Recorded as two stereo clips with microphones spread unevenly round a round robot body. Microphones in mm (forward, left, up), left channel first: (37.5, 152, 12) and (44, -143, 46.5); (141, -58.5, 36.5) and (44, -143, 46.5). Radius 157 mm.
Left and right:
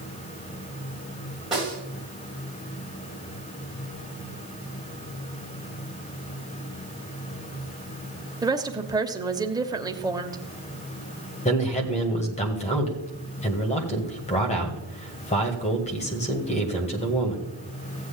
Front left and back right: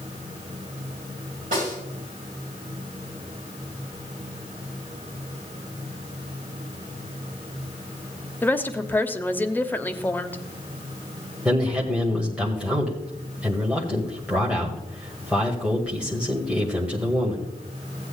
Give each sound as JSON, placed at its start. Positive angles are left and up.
{"t": 1.5, "sound": "a snare drum", "azimuth_deg": 180, "distance_m": 6.5}
{"t": 8.4, "sound": "a woman speaking", "azimuth_deg": -10, "distance_m": 1.0}
{"t": 11.4, "sound": "a man speaking", "azimuth_deg": 140, "distance_m": 1.8}